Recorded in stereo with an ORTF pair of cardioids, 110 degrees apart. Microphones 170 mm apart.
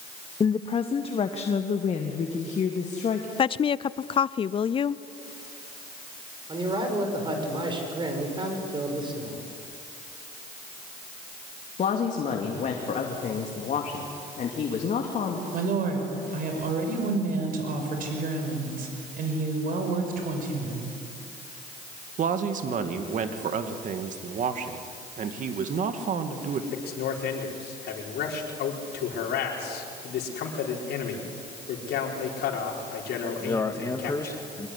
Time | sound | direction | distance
0.4 | a woman speaking | 30° left | 1.0 m
3.4 | a woman speaking | 30° left | 0.5 m
6.5 | a man speaking | 30° right | 6 m
11.8 | a woman speaking | 45° left | 3 m
15.5 | a woman speaking | 55° right | 6 m
22.2 | a woman speaking | 50° right | 2.5 m
26.7 | a man speaking | 70° left | 4.5 m
33.4 | a man speaking | 15° left | 2 m